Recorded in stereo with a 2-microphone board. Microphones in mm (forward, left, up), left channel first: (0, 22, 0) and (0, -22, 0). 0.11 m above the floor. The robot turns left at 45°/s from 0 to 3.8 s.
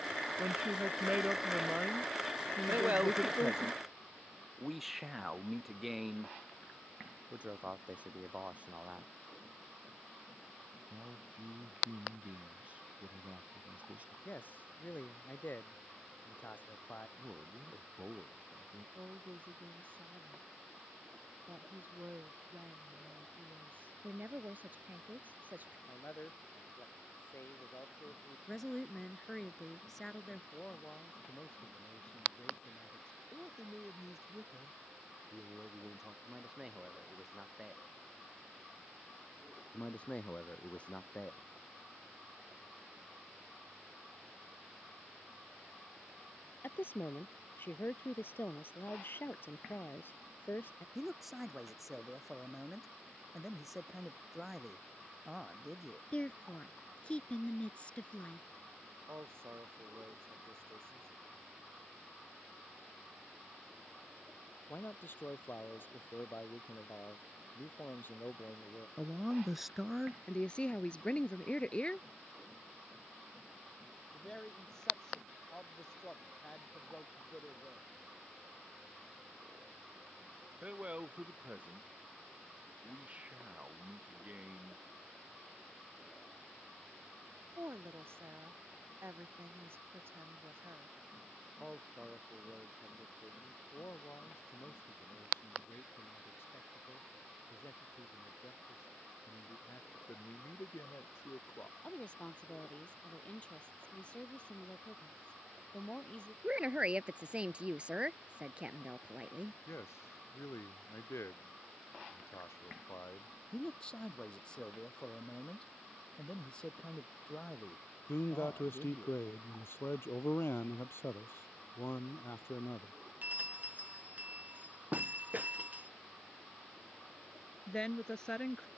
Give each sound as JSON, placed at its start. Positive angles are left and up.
{"t": 0.4, "sound": "a woman speaking", "azimuth_deg": -120}
{"t": 2.7, "sound": "a man speaking", "azimuth_deg": -125}
{"t": 7.3, "sound": "a man speaking", "side_deg": -30}
{"t": 10.9, "sound": "a man speaking", "side_deg": -35}
{"t": 14.2, "sound": "a man speaking", "side_deg": 45}
{"t": 17.2, "sound": "a man speaking", "side_deg": -25}
{"t": 18.9, "sound": "a woman speaking", "side_deg": -45}
{"t": 24.0, "sound": "a woman speaking", "side_deg": -45}
{"t": 25.9, "sound": "a man speaking", "side_deg": 55}
{"t": 28.5, "sound": "a woman speaking", "side_deg": 5}
{"t": 30.5, "sound": "a man speaking", "side_deg": 20}
{"t": 33.3, "sound": "a man speaking", "side_deg": -10}
{"t": 36.2, "sound": "a man speaking", "side_deg": -15}
{"t": 39.7, "sound": "a man speaking", "side_deg": 30}
{"t": 46.6, "sound": "a woman speaking", "side_deg": 55}
{"t": 51.0, "sound": "a man speaking", "side_deg": -5}
{"t": 56.1, "sound": "a woman speaking", "side_deg": 30}
{"t": 59.1, "sound": "a man speaking", "side_deg": -70}
{"t": 64.7, "sound": "a man speaking", "side_deg": 55}
{"t": 69.0, "sound": "a woman speaking", "side_deg": -5}
{"t": 70.3, "sound": "a woman speaking", "side_deg": 25}
{"t": 74.1, "sound": "a man speaking", "side_deg": 15}
{"t": 80.6, "sound": "a man speaking", "side_deg": -30}
{"t": 87.5, "sound": "a woman speaking", "side_deg": -65}
{"t": 91.6, "sound": "a man speaking", "side_deg": -10}
{"t": 93.7, "sound": "a man speaking", "side_deg": 70}
{"t": 100.1, "sound": "a man speaking", "side_deg": 65}
{"t": 101.8, "sound": "a woman speaking", "side_deg": 25}
{"t": 106.4, "sound": "a woman speaking", "side_deg": -25}
{"t": 109.7, "sound": "a man speaking", "side_deg": 85}
{"t": 113.5, "sound": "a man speaking", "side_deg": 20}
{"t": 118.1, "sound": "a man speaking", "side_deg": 65}
{"t": 123.2, "sound": "a bell", "side_deg": -40}
{"t": 127.7, "sound": "a woman speaking", "side_deg": 20}